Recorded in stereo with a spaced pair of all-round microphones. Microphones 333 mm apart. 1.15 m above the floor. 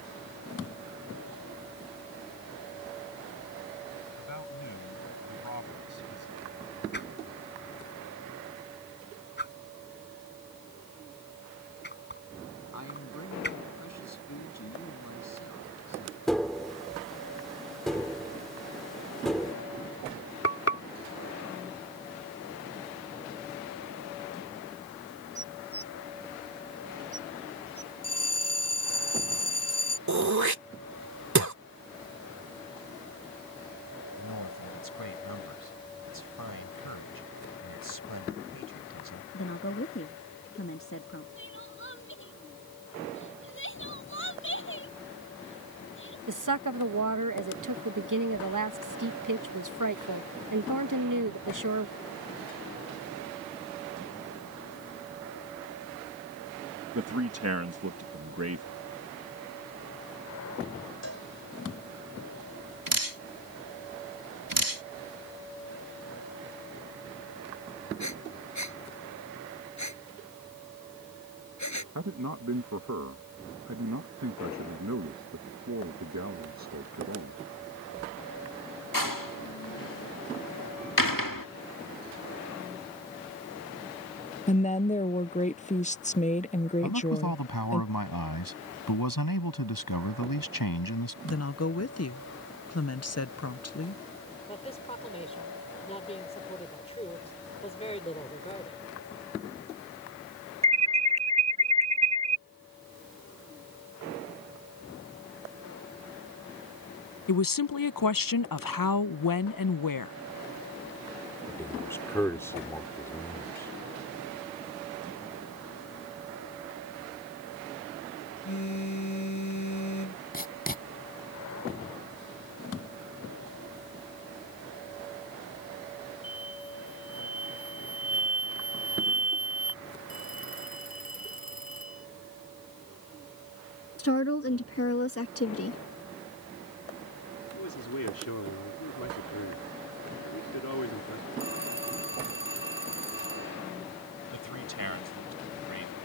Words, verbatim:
Then I'll go with you, Clement said promptly. They don't love me! They don't love me! The suck of the water as it took the beginning of the last steep pitch was frightful, and Thornton knew that the shore... The three Terrans looked at them gravely. Had it not been for her, I do not think I should have noticed that the floor of the gallery sloped at all. And then there were great feasts made and great I joy. I looked with all the power and of my eyes, but was unable to discover the least change in this. Then I'll go with you, Clement said promptly. But this proclamation, not being supported by troops, was very little regarded. It was simply a question of how, when, and where. It was courtesy among the rooms. Startled into perilous activity. It was his way of showing him he was my superior. He could always impress me. The three Terrans looked at him gravely.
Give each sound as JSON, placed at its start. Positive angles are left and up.
{"t": 4.2, "sound": "a man speaking", "side_deg": 65}
{"t": 6.9, "sound": "a whoosh", "side_deg": 30}
{"t": 12.7, "sound": "a man speaking", "side_deg": 55}
{"t": 16.3, "sound": "tapping", "side_deg": 0}
{"t": 20.4, "sound": "frying", "side_deg": 45}
{"t": 25.4, "sound": "dishes clattering", "side_deg": 45}
{"t": 28.0, "sound": "a bell", "side_deg": 45}
{"t": 30.1, "sound": "throat clearing", "side_deg": -55}
{"t": 34.2, "sound": "a man speaking", "side_deg": 85}
{"t": 39.3, "sound": "a woman speaking", "side_deg": 40}
{"t": 41.4, "sound": "crying", "side_deg": 35}
{"t": 46.3, "sound": "a woman speaking", "side_deg": -65}
{"t": 57.0, "sound": "a man speaking", "side_deg": -50}
{"t": 61.0, "sound": "a cowbell", "side_deg": 50}
{"t": 62.9, "sound": "dripping", "side_deg": -80}
{"t": 68.0, "sound": "breathing", "side_deg": 55}
{"t": 72.0, "sound": "a man speaking", "side_deg": -55}
{"t": 78.9, "sound": "a door slam", "side_deg": 75}
{"t": 84.5, "sound": "a woman speaking", "side_deg": 20}
{"t": 86.8, "sound": "a man speaking", "side_deg": 85}
{"t": 91.2, "sound": "a woman speaking", "side_deg": 50}
{"t": 94.5, "sound": "a man speaking", "side_deg": 20}
{"t": 100.6, "sound": "an alarm", "side_deg": -20}
{"t": 107.3, "sound": "a woman speaking", "side_deg": 80}
{"t": 111.5, "sound": "a man speaking", "side_deg": 10}
{"t": 118.5, "sound": "a phone buzzing", "side_deg": 60}
{"t": 120.3, "sound": "writing", "side_deg": 25}
{"t": 126.2, "sound": "an explosion", "side_deg": 70}
{"t": 130.1, "sound": "a phone ringing", "side_deg": 90}
{"t": 134.0, "sound": "a woman speaking", "side_deg": 45}
{"t": 137.5, "sound": "a man speaking", "side_deg": 85}
{"t": 141.4, "sound": "a phone ringing", "side_deg": 35}
{"t": 144.3, "sound": "a man speaking", "side_deg": 85}